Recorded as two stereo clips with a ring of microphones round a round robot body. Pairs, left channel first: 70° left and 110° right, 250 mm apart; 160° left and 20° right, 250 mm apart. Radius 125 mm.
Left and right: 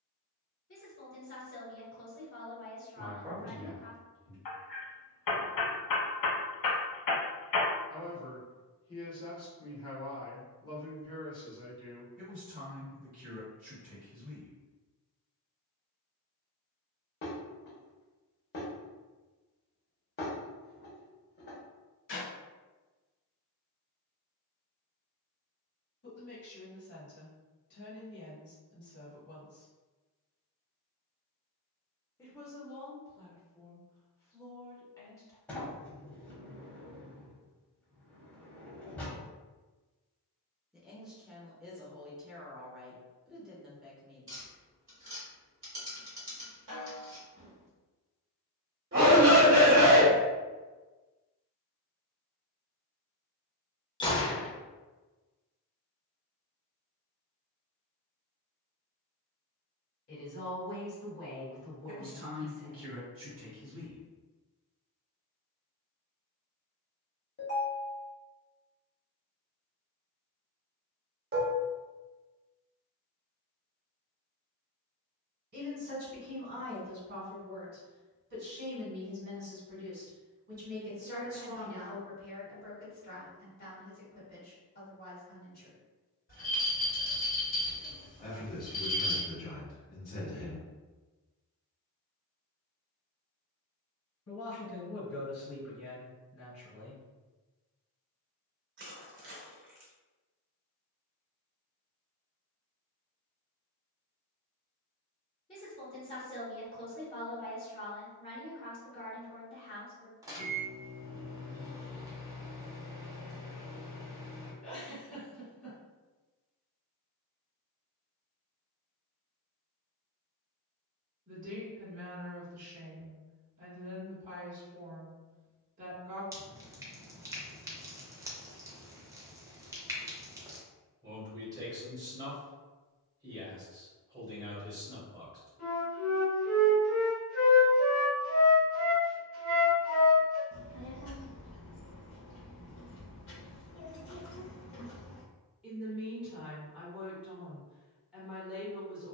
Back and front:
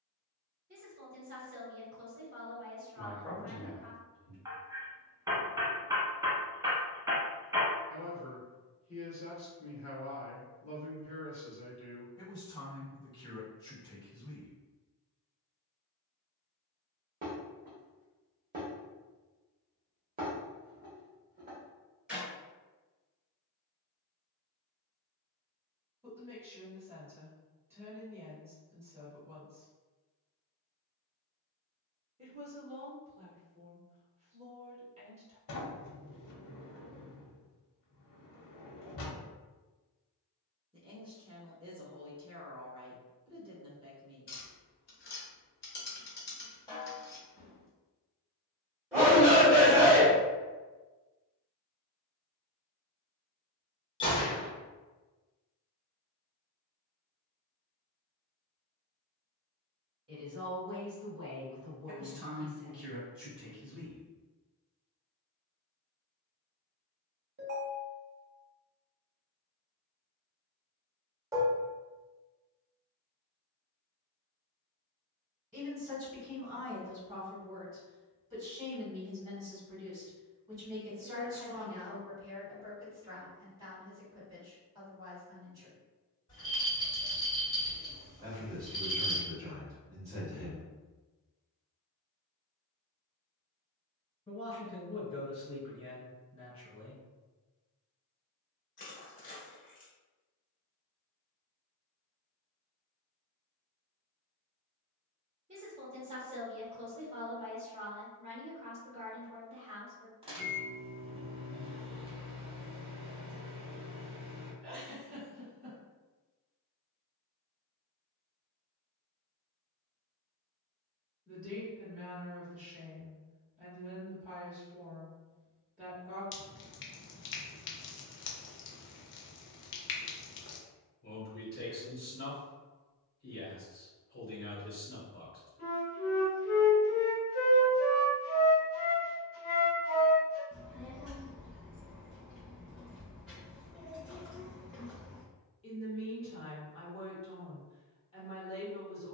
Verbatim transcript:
This is molten sauce Sylvia, closely followed by a straw and the crying of Microfontine. coffee beans. However, he has asked me how I, loving Paris as I do, It was time the curate should take his leave. Put the mixture in the centre, turn in the ends, and serve at once. It was a long platform, floored and t- The English Channel is a holy terror, all right, but it didn't affect me. It is always the way with a It was woman, he time the said. curate should take his leave. Even such became I at those proffered words, but shame in me his menaces produced, which make it The so curate had by strong now now. repaired a broken straw and found his equipage otherwise uninjured. After this, he returned to the giant and said to him, The Washington would go to sleep again, naturally. Missus Fulton saw Sylvia, closely followed by Estralla, running across the garden toward the house where the date and manner of the shame, and then the pious form, that God Won't we take some snuff? He asks, holding out his snuff box. In the meantime, I worked on, and my labor was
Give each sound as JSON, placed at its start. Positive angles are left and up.
{"t": 0.7, "sound": "a woman speaking", "azimuth_deg": 25, "distance_m": 1.6}
{"t": 3.0, "sound": "a man speaking", "azimuth_deg": -170, "distance_m": 1.4}
{"t": 4.5, "sound": "hammering", "azimuth_deg": 55, "distance_m": 0.8}
{"t": 7.9, "sound": "a man speaking", "azimuth_deg": 120, "distance_m": 1.0}
{"t": 12.2, "sound": "a man speaking", "azimuth_deg": -140, "distance_m": 1.6}
{"t": 17.2, "sound": "dishes clattering", "azimuth_deg": 30, "distance_m": 0.9}
{"t": 22.1, "sound": "a clap", "azimuth_deg": 65, "distance_m": 1.4}
{"t": 26.0, "sound": "a woman speaking", "azimuth_deg": 55, "distance_m": 1.5}
{"t": 32.2, "sound": "a woman speaking", "azimuth_deg": 0, "distance_m": 0.8}
{"t": 35.5, "sound": "a sliding door", "azimuth_deg": 150, "distance_m": 0.7}
{"t": 40.7, "sound": "a woman speaking", "azimuth_deg": -30, "distance_m": 0.8}
{"t": 44.3, "sound": "tapping", "azimuth_deg": 180, "distance_m": 1.8}
{"t": 46.7, "sound": "a snare drum", "azimuth_deg": -135, "distance_m": 1.0}
{"t": 48.9, "sound": "a shout", "azimuth_deg": -105, "distance_m": 1.5}
{"t": 54.0, "sound": "a gunshot", "azimuth_deg": 115, "distance_m": 0.7}
{"t": 60.1, "sound": "a woman speaking", "azimuth_deg": 40, "distance_m": 1.7}
{"t": 61.9, "sound": "a man speaking", "azimuth_deg": -105, "distance_m": 1.3}
{"t": 67.4, "sound": "a ringtone", "azimuth_deg": 25, "distance_m": 0.9}
{"t": 71.3, "sound": "dishes clattering", "azimuth_deg": -95, "distance_m": 0.6}
{"t": 75.5, "sound": "a woman speaking", "azimuth_deg": -90, "distance_m": 1.7}
{"t": 81.0, "sound": "a woman speaking", "azimuth_deg": 45, "distance_m": 1.7}
{"t": 86.3, "sound": "a rattle", "azimuth_deg": 95, "distance_m": 1.7}
{"t": 88.2, "sound": "a man speaking", "azimuth_deg": 40, "distance_m": 1.3}
{"t": 94.3, "sound": "a man speaking", "azimuth_deg": 90, "distance_m": 1.6}
{"t": 98.8, "sound": "crushing", "azimuth_deg": -145, "distance_m": 1.0}
{"t": 105.5, "sound": "a woman speaking", "azimuth_deg": 15, "distance_m": 1.2}
{"t": 110.2, "sound": "a microwave", "azimuth_deg": -55, "distance_m": 0.6}
{"t": 114.6, "sound": "a giggle", "azimuth_deg": -15, "distance_m": 1.5}
{"t": 121.3, "sound": "a woman speaking", "azimuth_deg": -105, "distance_m": 1.1}
{"t": 126.3, "sound": "dripping", "azimuth_deg": 175, "distance_m": 0.5}
{"t": 131.0, "sound": "a man speaking", "azimuth_deg": 180, "distance_m": 1.5}
{"t": 135.6, "sound": "a flute", "azimuth_deg": 165, "distance_m": 1.6}
{"t": 140.5, "sound": "a child speaking", "azimuth_deg": 65, "distance_m": 0.6}
{"t": 145.6, "sound": "a woman speaking", "azimuth_deg": 170, "distance_m": 1.3}